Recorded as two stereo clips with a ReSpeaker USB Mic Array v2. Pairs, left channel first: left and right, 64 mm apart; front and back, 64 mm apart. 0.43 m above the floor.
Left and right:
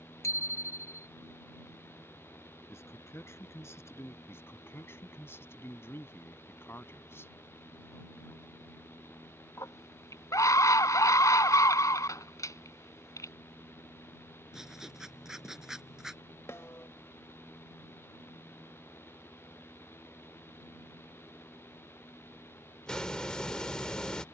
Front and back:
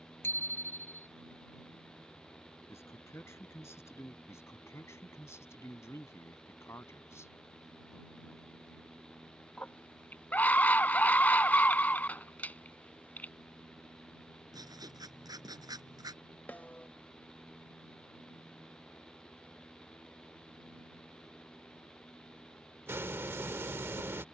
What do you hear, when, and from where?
0.2 s a bicycle bell: 50° left
2.7 s a man speaking: 45° left
4.3 s a man speaking: 45° left
9.6 s a scream: 65° left
14.5 s writing: 170° right
16.5 s a snare drum: 60° left
22.9 s a hiss: 160° left